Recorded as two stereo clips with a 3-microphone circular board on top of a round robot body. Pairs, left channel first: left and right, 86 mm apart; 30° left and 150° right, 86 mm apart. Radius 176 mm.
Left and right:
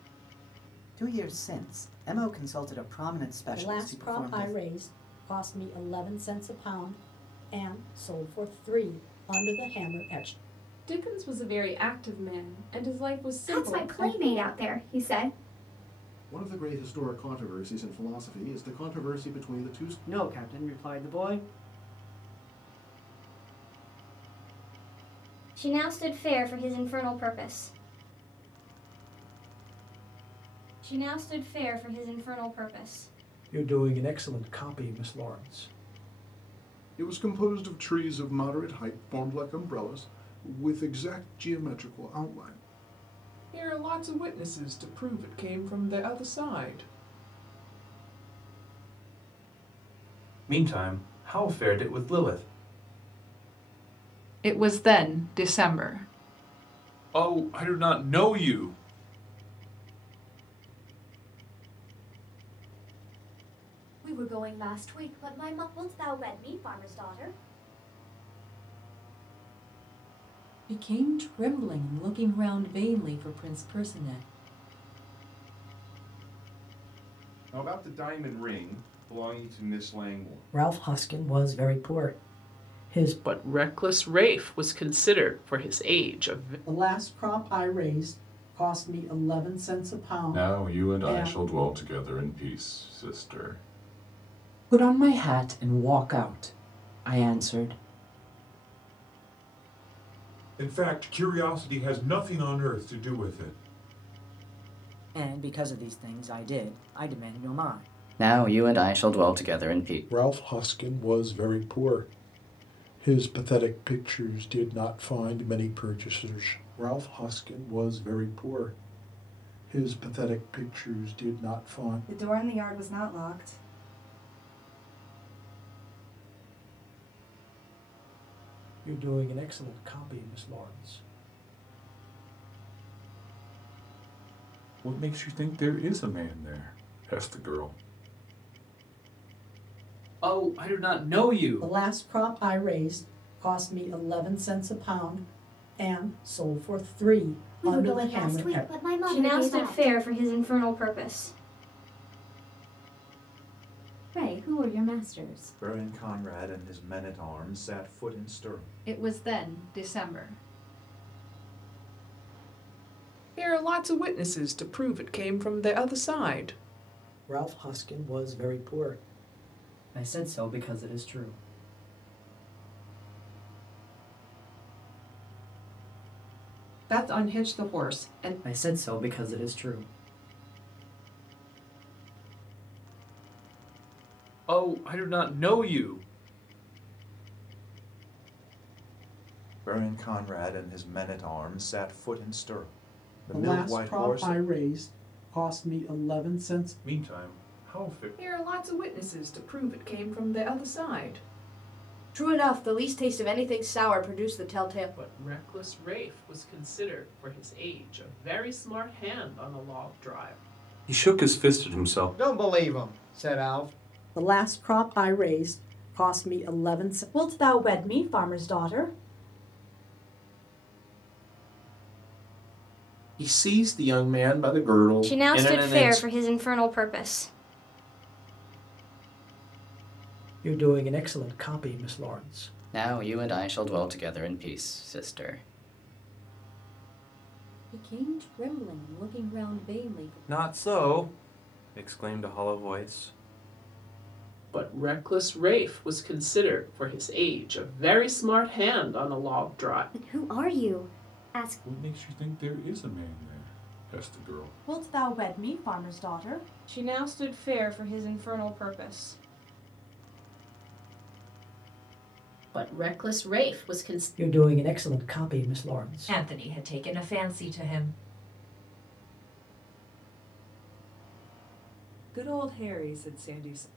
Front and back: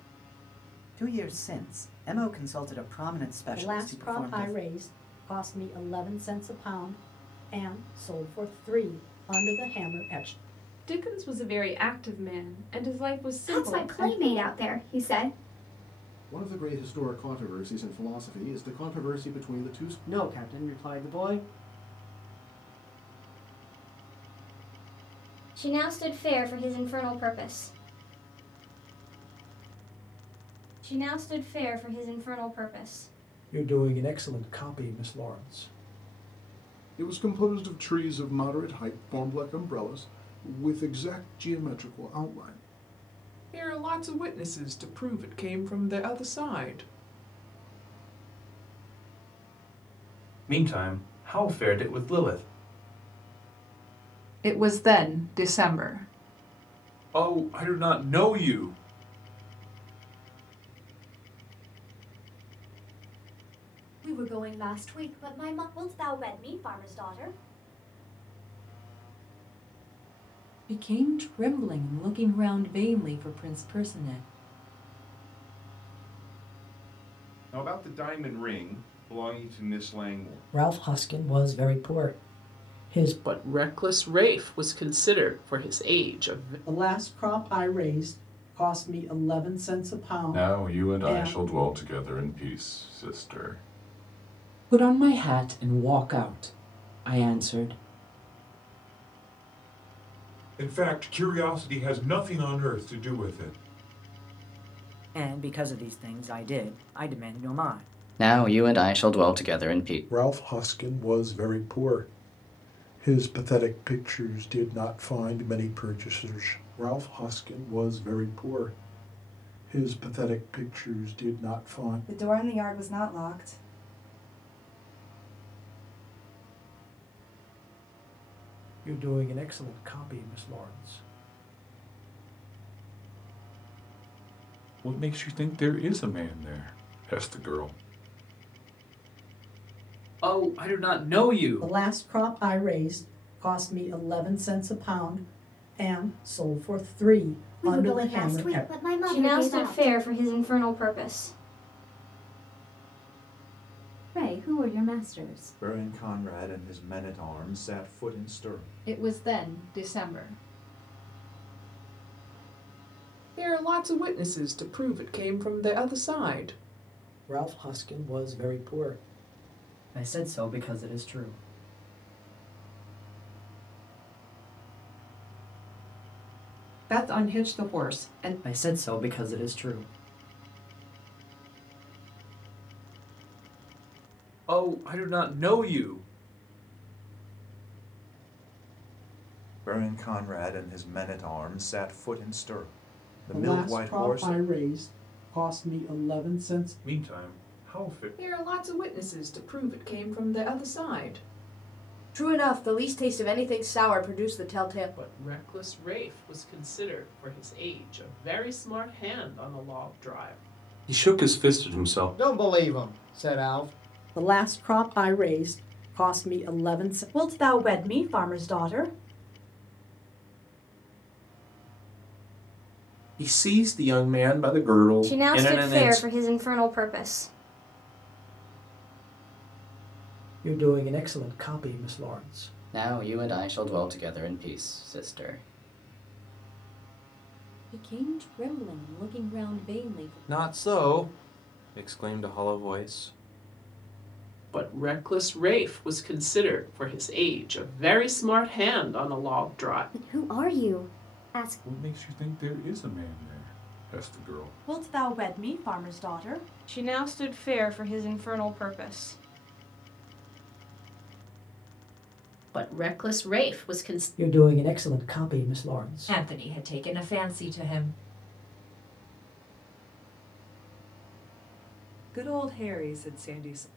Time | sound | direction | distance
1.0 | a man speaking | 80° left | 0.8 m
3.6 | a woman speaking | 105° left | 0.6 m
9.3 | a chime | 130° left | 1.1 m
10.9 | a woman speaking | 75° right | 1.4 m
13.5 | a woman speaking | 25° right | 1.2 m
16.3 | a man speaking | 15° left | 0.9 m
20.1 | a man speaking | 20° left | 0.9 m
25.6 | a woman speaking | 30° left | 0.7 m
30.8 | a woman speaking | 90° right | 1.3 m
33.5 | a man speaking | 5° right | 1.0 m
37.0 | a man speaking | 15° left | 1.0 m
43.5 | a woman speaking | 60° right | 0.8 m
50.5 | a man speaking | 40° right | 1.6 m
54.4 | a woman speaking | 165° right | 0.7 m
57.1 | a man speaking | 175° left | 0.8 m
64.0 | a woman speaking | 60° right | 1.7 m
65.8 | a woman speaking | 60° right | 1.7 m
70.7 | a woman speaking | 75° right | 1.0 m
77.5 | a man speaking | 45° right | 1.0 m
80.5 | a man speaking | 25° left | 0.7 m
83.2 | a woman speaking | 165° right | 0.6 m
86.7 | a woman speaking | 50° right | 1.5 m
90.3 | a man speaking | 55° right | 1.5 m
94.7 | a woman speaking | 140° right | 0.8 m
100.6 | a man speaking | 65° right | 1.6 m
105.2 | a man speaking | 85° right | 0.6 m
108.2 | a man speaking | 45° right | 0.5 m
110.1 | a man speaking | 80° left | 0.5 m
116.8 | a man speaking | 105° right | 1.0 m
122.1 | a woman speaking | 35° right | 0.7 m
128.8 | a man speaking | 80° right | 0.6 m
134.8 | a man speaking | 50° right | 0.8 m
140.2 | a man speaking | 40° right | 1.1 m
141.6 | a woman speaking | 85° right | 1.3 m
147.6 | a woman speaking | 25° right | 1.4 m
149.1 | a woman speaking | 20° right | 1.0 m
154.2 | a woman speaking | 110° right | 1.0 m
155.6 | a man speaking | straight ahead | 0.7 m
158.9 | a woman speaking | 5° left | 1.0 m
163.4 | a woman speaking | straight behind | 0.6 m
167.3 | a man speaking | 125° right | 0.8 m
169.9 | a man speaking | 85° right | 0.9 m
176.9 | a woman speaking | 85° right | 1.2 m
178.4 | a man speaking | 35° right | 0.8 m
184.5 | a man speaking | 160° left | 0.6 m
189.7 | a man speaking | 75° left | 0.6 m
193.3 | a woman speaking | straight behind | 0.6 m
196.8 | a man speaking | 120° right | 1.2 m
198.2 | a woman speaking | 15° right | 1.3 m
202.2 | a woman speaking | 10° right | 0.8 m
205.0 | a woman speaking | 15° right | 1.1 m
210.9 | a man speaking | 140° right | 0.7 m
212.2 | a man speaking | 10° left | 0.7 m
214.2 | a woman speaking | 70° left | 0.6 m
217.1 | a woman speaking | 120° left | 0.6 m
223.2 | a man speaking | 100° right | 0.9 m
225.0 | a woman speaking | 175° left | 0.7 m
230.4 | a man speaking | 175° right | 0.6 m
232.7 | a man speaking | straight behind | 0.6 m
237.7 | a woman speaking | 55° right | 1.1 m
240.3 | a man speaking | 30° left | 0.6 m
244.5 | a woman speaking | 60° right | 1.5 m
249.9 | a woman speaking | 10° left | 0.6 m
251.7 | a man speaking | 100° right | 0.9 m
254.7 | a woman speaking | 115° left | 0.9 m
256.7 | a woman speaking | 50° right | 0.6 m
262.5 | a woman speaking | 50° right | 0.8 m
264.2 | a man speaking | straight ahead | 0.7 m
266.1 | a woman speaking | 10° right | 1.3 m
272.1 | a woman speaking | 65° right | 1.0 m